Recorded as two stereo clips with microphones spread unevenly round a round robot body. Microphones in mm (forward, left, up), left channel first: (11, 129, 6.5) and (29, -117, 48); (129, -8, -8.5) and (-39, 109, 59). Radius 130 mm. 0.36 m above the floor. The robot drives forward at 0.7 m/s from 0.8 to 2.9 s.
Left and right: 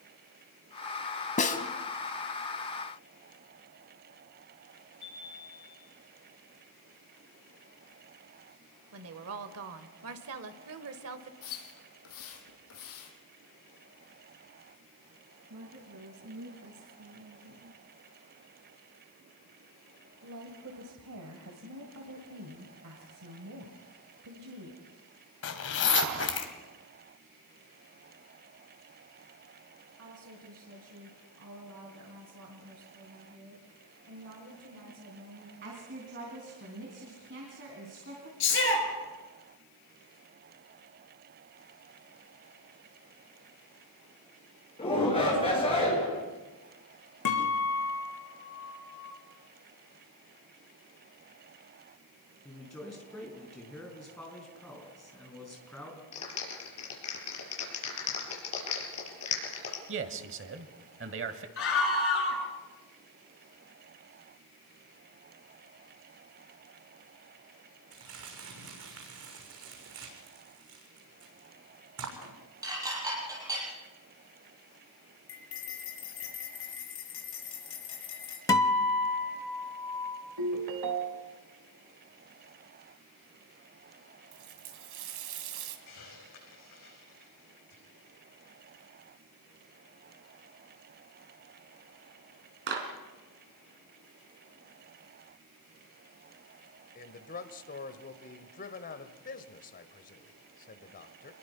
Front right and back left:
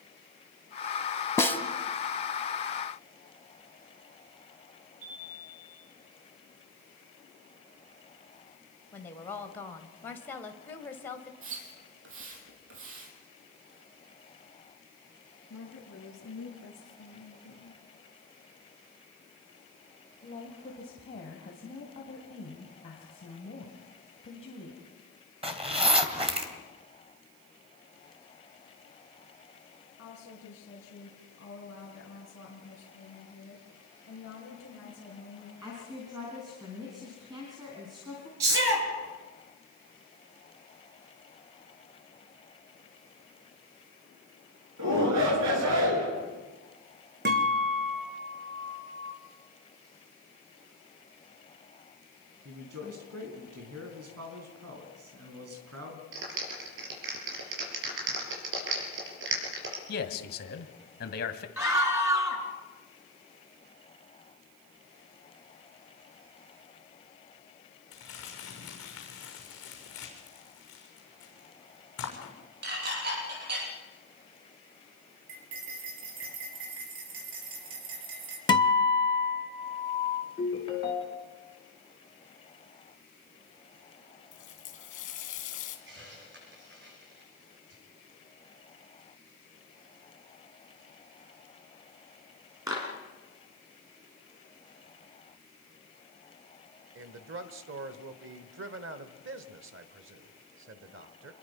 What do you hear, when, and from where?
1.4 s a snare drum: 35° left, 1.6 m; by 1.6 s 40° left, 1.5 m
5.0 s a chime: 140° left, 9 m
8.9 s a woman speaking: 100° right, 1.5 m
11.4 s a splash: 130° left, 3.5 m
15.5 s a woman speaking: 65° right, 4 m
20.2 s a woman speaking: 80° right, 2.5 m
25.4 s a zipper: 75° left, 2.5 m
30.0 s a woman speaking: 60° right, 4.5 m
35.6 s a woman speaking: 135° right, 4 m
38.4 s a shout: 135° left, 7 m
44.8 s a shout: 165° left, 6.5 m
47.2 s a guitar: 110° left, 4 m
52.5 s a man speaking: straight behind, 4.5 m
56.1 s a clap: 125° left, 6 m
59.9 s a man speaking: 50° right, 1.9 m
61.6 s a scream: 70° left, 5.5 m
67.9 s crumpling: 60° right, 6.5 m
72.6 s dishes clattering: 160° right, 7 m
75.3 s cutlery clinking: 135° left, 5 m
78.5 s a guitar: 25° left, 1.8 m
80.4 s a ringtone: 100° right, 2 m
84.3 s a running tap: 80° right, 2 m
85.9 s a hiss: 120° left, 8.5 m
92.7 s a clap: 135° right, 3.5 m
97.0 s a man speaking: 125° left, 1.5 m